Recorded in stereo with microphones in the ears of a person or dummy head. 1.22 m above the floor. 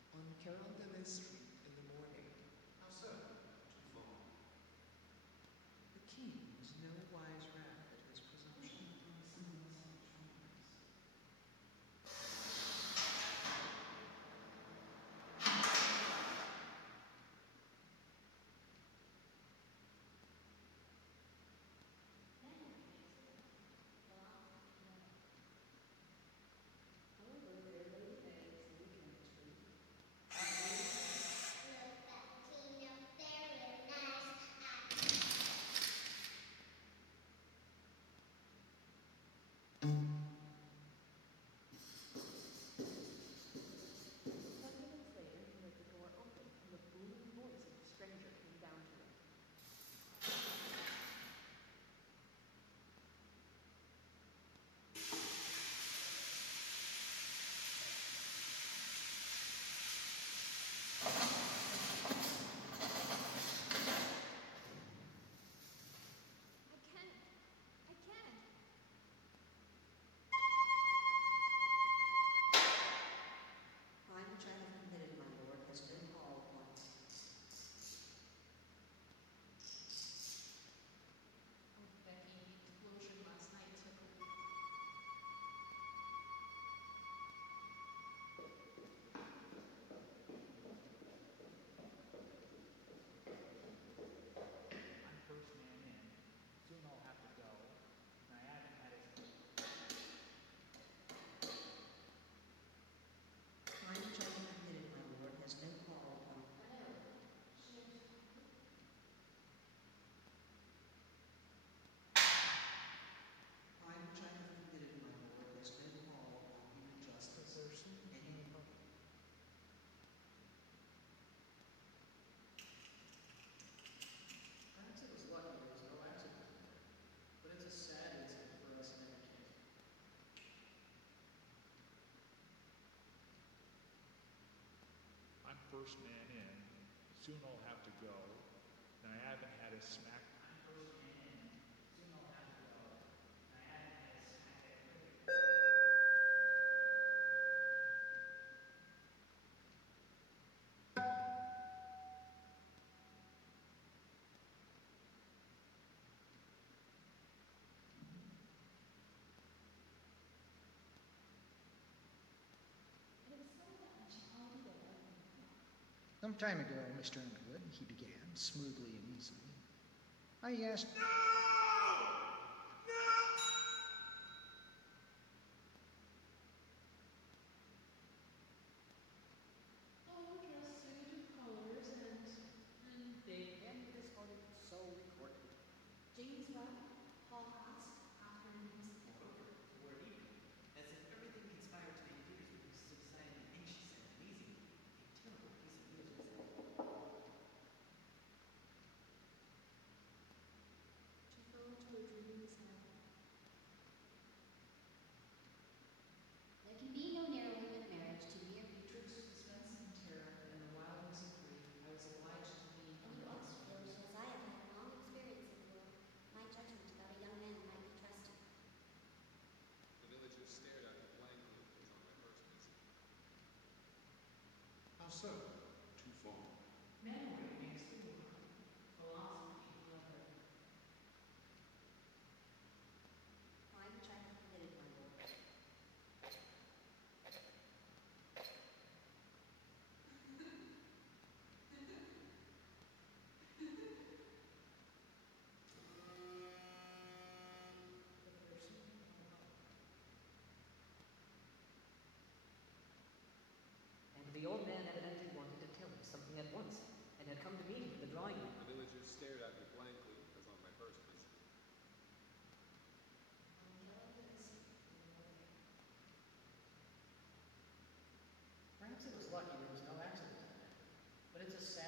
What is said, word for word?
On Carondelet Street in the morning. How so? Too far. The king was no wise wrath at his presumption. Perhaps it was lucky there was no accident, but it's a sad incident for us in any case. I'm first man in. Soon I'll have to go, and I haven't had a smack. I'm first man in. Soon I'll have to go, and I haven't had a smack at Some time ago, Mister Underwood, he began, smoothly and easily, I asked... No! No! All dressed in colors and, and big. And this one so recorded. James Webb, Paul Haas, Catherine Moreover, were eager, as if everything conspired to make figures with society anxious and amazing. A terrible piece of news was that. To fall to a dreamless hell. There can be no narrowing of marriage to mere hatred, suspense, and terror, and the wildness of grief. I was obliged to be under Oxford. As I have had long experience in the world, my judgment about a young man might be trusted. The villagers stared at me blankly on my first visit. How so? Too far. Memory makes the world. Philosophy, brother. I which I have committed, my lord. And the old man evidently wanted to tell him something at once, and had come to meet him in the drawing room. The villagers stared at me blankly, as on my first visit. Perhaps it was lucky there was no accident, but it's a sad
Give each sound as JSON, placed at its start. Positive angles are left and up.
{"t": 0.1, "sound": "a woman speaking", "side_deg": 55, "distance_m": 0.9}
{"t": 2.8, "sound": "a man speaking", "side_deg": 70, "distance_m": 3.5}
{"t": 6.0, "sound": "a woman speaking", "side_deg": 65, "distance_m": 1.0}
{"t": 8.5, "sound": "a woman speaking", "side_deg": 10, "distance_m": 3.0}
{"t": 12.1, "sound": "a sliding door", "side_deg": 70, "distance_m": 2.0}
{"t": 15.5, "sound": "a snare drum", "side_deg": 60, "distance_m": 1.2}
{"t": 22.4, "sound": "a woman speaking", "side_deg": 5, "distance_m": 3.5}
{"t": 27.2, "sound": "a woman speaking", "side_deg": -30, "distance_m": 1.4}
{"t": 30.3, "sound": "a camera shutter", "side_deg": 80, "distance_m": 1.0}
{"t": 31.6, "sound": "singing", "side_deg": 55, "distance_m": 1.9}
{"t": 34.9, "sound": "crumpling", "side_deg": -55, "distance_m": 1.3}
{"t": 39.8, "sound": "a piano", "side_deg": 55, "distance_m": 0.5}
{"t": 41.7, "sound": "writing", "side_deg": 55, "distance_m": 2.5}
{"t": 44.6, "sound": "a woman speaking", "side_deg": -10, "distance_m": 0.8}
{"t": 49.6, "sound": "an explosion", "side_deg": -15, "distance_m": 3.0}
{"t": 55.0, "sound": "frying", "side_deg": 35, "distance_m": 1.1}
{"t": 61.0, "sound": "writing", "side_deg": -10, "distance_m": 1.3}
{"t": 64.5, "sound": "an explosion", "side_deg": 25, "distance_m": 1.1}
{"t": 66.7, "sound": "a woman speaking", "side_deg": -60, "distance_m": 0.7}
{"t": 70.3, "sound": "a violin", "side_deg": 20, "distance_m": 0.5}
{"t": 72.5, "sound": "a clap", "side_deg": 35, "distance_m": 1.3}
{"t": 74.1, "sound": "a woman speaking", "side_deg": 70, "distance_m": 2.0}
{"t": 76.8, "sound": "cutlery clinking", "side_deg": 65, "distance_m": 3.5}
{"t": 81.8, "sound": "a woman speaking", "side_deg": 90, "distance_m": 1.5}
{"t": 84.2, "sound": "a violin", "side_deg": 65, "distance_m": 1.3}
{"t": 88.4, "sound": "running footsteps", "side_deg": 55, "distance_m": 2.5}
{"t": 95.0, "sound": "a man speaking", "side_deg": -20, "distance_m": 0.6}
{"t": 99.2, "sound": "hammering", "side_deg": -60, "distance_m": 1.5}
{"t": 103.8, "sound": "a woman speaking", "side_deg": -60, "distance_m": 1.3}
{"t": 106.6, "sound": "a woman speaking", "side_deg": 20, "distance_m": 3.0}
{"t": 112.2, "sound": "a clap", "side_deg": -50, "distance_m": 0.6}
{"t": 113.8, "sound": "a woman speaking", "side_deg": 60, "distance_m": 2.5}
{"t": 117.3, "sound": "a man speaking", "side_deg": 85, "distance_m": 0.9}
{"t": 122.6, "sound": "typing on a keyboard", "side_deg": -30, "distance_m": 0.8}
{"t": 124.8, "sound": "a man speaking", "side_deg": 85, "distance_m": 2.5}
{"t": 130.4, "sound": "a finger snap", "side_deg": 20, "distance_m": 1.7}
{"t": 135.4, "sound": "a man speaking", "side_deg": -35, "distance_m": 0.6}
{"t": 140.4, "sound": "a man speaking", "side_deg": 65, "distance_m": 3.0}
{"t": 145.3, "sound": "an alarm", "side_deg": 20, "distance_m": 2.5}
{"t": 151.0, "sound": "a guitar", "side_deg": -10, "distance_m": 0.6}
{"t": 157.9, "sound": "a thud", "side_deg": 55, "distance_m": 1.2}
{"t": 163.2, "sound": "a woman speaking", "side_deg": -30, "distance_m": 1.1}
{"t": 166.2, "sound": "a man speaking", "side_deg": 0, "distance_m": 0.5}
{"t": 170.9, "sound": "a scream", "side_deg": 65, "distance_m": 1.3}
{"t": 173.4, "sound": "a bell", "side_deg": 75, "distance_m": 3.5}
{"t": 180.1, "sound": "a woman speaking", "side_deg": 40, "distance_m": 1.2}
{"t": 183.6, "sound": "a man speaking", "side_deg": -15, "distance_m": 0.8}
{"t": 186.1, "sound": "a woman speaking", "side_deg": 20, "distance_m": 1.7}
{"t": 189.0, "sound": "a man speaking", "side_deg": 50, "distance_m": 3.0}
{"t": 196.0, "sound": "knocking", "side_deg": 40, "distance_m": 0.9}
{"t": 201.3, "sound": "a woman speaking", "side_deg": -65, "distance_m": 1.2}
{"t": 206.6, "sound": "a woman speaking", "side_deg": -55, "distance_m": 1.2}
{"t": 208.7, "sound": "a woman speaking", "side_deg": 35, "distance_m": 2.5}
{"t": 213.0, "sound": "a woman speaking", "side_deg": -30, "distance_m": 1.8}
{"t": 220.0, "sound": "a man speaking", "side_deg": 65, "distance_m": 0.9}
{"t": 225.0, "sound": "a man speaking", "side_deg": 50, "distance_m": 1.4}
{"t": 227.0, "sound": "a woman speaking", "side_deg": 60, "distance_m": 3.5}
{"t": 233.7, "sound": "a woman speaking", "side_deg": 30, "distance_m": 1.7}
{"t": 235.2, "sound": "a rattle", "side_deg": -20, "distance_m": 0.6}
{"t": 240.0, "sound": "a giggle", "side_deg": 70, "distance_m": 3.0}
{"t": 245.7, "sound": "a phone buzzing", "side_deg": 45, "distance_m": 1.5}
{"t": 248.2, "sound": "a man speaking", "side_deg": 60, "distance_m": 1.4}
{"t": 254.1, "sound": "a man speaking", "side_deg": 15, "distance_m": 1.0}
{"t": 258.6, "sound": "a man speaking", "side_deg": 15, "distance_m": 0.5}
{"t": 263.6, "sound": "a woman speaking", "side_deg": 70, "distance_m": 3.0}
{"t": 268.8, "sound": "a man speaking", "side_deg": 10, "distance_m": 1.7}